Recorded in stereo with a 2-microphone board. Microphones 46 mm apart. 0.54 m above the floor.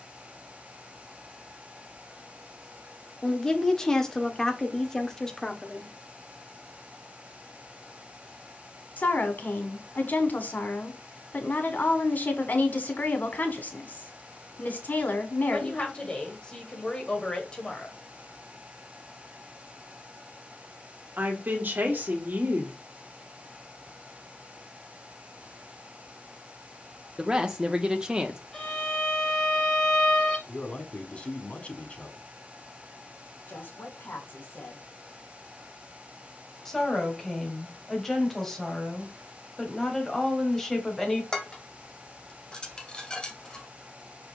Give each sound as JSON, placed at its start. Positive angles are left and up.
{"t": 3.2, "sound": "a woman speaking", "side_deg": 10, "distance_m": 1.4}
{"t": 9.0, "sound": "a woman speaking", "side_deg": 40, "distance_m": 1.6}
{"t": 15.5, "sound": "a woman speaking", "side_deg": 20, "distance_m": 2.5}
{"t": 21.2, "sound": "a woman speaking", "side_deg": -45, "distance_m": 1.7}
{"t": 27.2, "sound": "a man speaking", "side_deg": -20, "distance_m": 0.8}
{"t": 28.5, "sound": "a violin", "side_deg": 0, "distance_m": 4.5}
{"t": 30.5, "sound": "a man speaking", "side_deg": 30, "distance_m": 1.5}
{"t": 33.5, "sound": "a woman speaking", "side_deg": 45, "distance_m": 3.5}
{"t": 36.6, "sound": "a woman speaking", "side_deg": 5, "distance_m": 2.5}
{"t": 41.3, "sound": "dishes clattering", "side_deg": 15, "distance_m": 1.7}